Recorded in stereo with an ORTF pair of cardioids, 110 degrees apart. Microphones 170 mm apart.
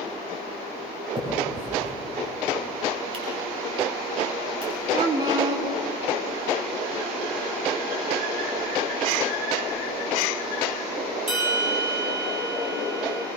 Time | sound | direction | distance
1.1 | a finger snap | 35° right | 6 m
4.9 | a woman speaking | 25° right | 3 m
11.3 | a bell | 15° right | 8.5 m